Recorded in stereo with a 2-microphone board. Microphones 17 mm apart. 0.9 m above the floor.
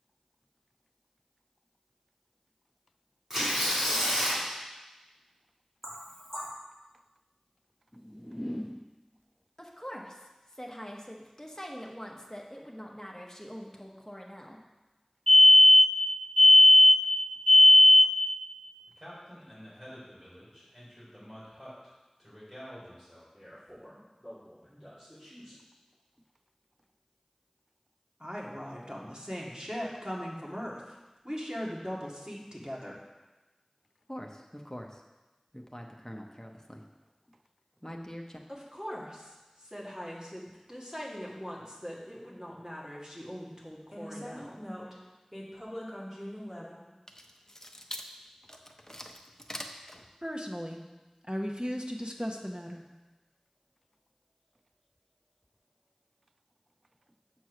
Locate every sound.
3.3 s tearing paper: 25° right (ahead or behind), 3 m
5.8 s knocking: centre (ahead or behind), 1.7 m
7.9 s a whoosh: 30° right (ahead or behind), 4 m
9.6 s a woman speaking: 20° left (ahead or behind), 1.0 m
15.3 s a fire alarm: 15° left (ahead or behind), 2.5 m
18.9 s a man speaking: 10° right (ahead or behind), 4 m
23.3 s a man speaking: 35° right (ahead or behind), 2.5 m
28.2 s a woman speaking: 50° right (ahead or behind), 1.6 m
34.1 s a man speaking: 25° left (ahead or behind), 0.8 m
38.5 s a woman speaking: 45° right (ahead or behind), 1.7 m
43.9 s a woman speaking: 20° right (ahead or behind), 2 m
47.1 s keys jangling: 20° left (ahead or behind), 0.5 m
50.2 s a woman speaking: 55° right (ahead or behind), 0.9 m